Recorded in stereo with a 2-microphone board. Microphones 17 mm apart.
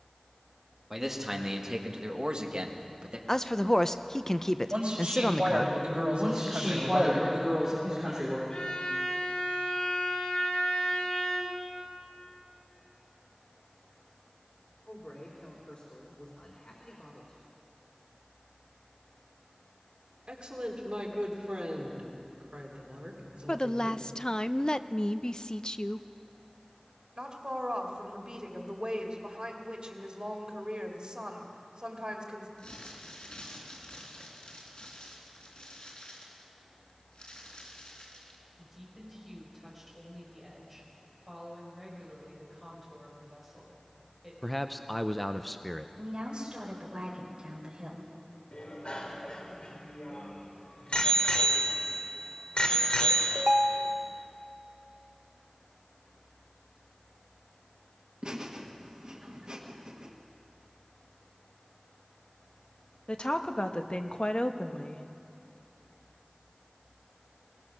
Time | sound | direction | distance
0.9 | a man speaking | 10° right (ahead or behind) | 2 m
3.3 | a man speaking | 25° left (ahead or behind) | 0.6 m
4.7 | a man speaking | 75° right (ahead or behind) | 5.5 m
6.2 | a man speaking | 10° right (ahead or behind) | 3.5 m
8.5 | a violin | 85° left | 3.5 m
14.8 | a man speaking | 60° left (ahead or behind) | 3 m
20.3 | a woman speaking | 70° right (ahead or behind) | 3.5 m
23.5 | a woman speaking | 45° left (ahead or behind) | 0.5 m
27.2 | a woman speaking | 65° right (ahead or behind) | 2 m
32.6 | crumpling | 70° left (ahead or behind) | 3.5 m
38.6 | a woman speaking | centre (ahead or behind) | 5.5 m
44.4 | a man speaking | 5° left (ahead or behind) | 0.6 m
46.0 | a woman speaking | 55° right (ahead or behind) | 4 m
48.5 | a bicycle bell | 85° left | 2.5 m
53.4 | a ringtone | 35° right (ahead or behind) | 1.0 m
58.2 | laughter | 65° right (ahead or behind) | 1.5 m
63.1 | a woman speaking | 70° left (ahead or behind) | 1.0 m